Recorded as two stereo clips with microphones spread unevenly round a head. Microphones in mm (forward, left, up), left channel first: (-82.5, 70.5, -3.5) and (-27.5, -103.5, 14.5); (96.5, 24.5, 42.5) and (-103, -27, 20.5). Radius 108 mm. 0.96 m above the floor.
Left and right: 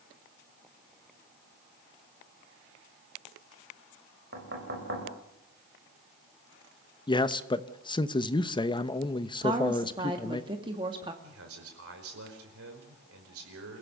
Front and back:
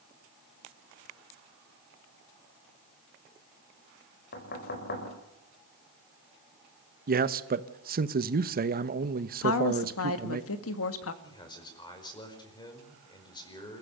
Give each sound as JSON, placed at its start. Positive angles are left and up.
{"t": 4.3, "sound": "knocking", "azimuth_deg": -30, "distance_m": 4.5}
{"t": 7.1, "sound": "a man speaking", "azimuth_deg": 165, "distance_m": 1.0}
{"t": 9.4, "sound": "a woman speaking", "azimuth_deg": 0, "distance_m": 1.7}
{"t": 11.2, "sound": "a man speaking", "azimuth_deg": -55, "distance_m": 5.0}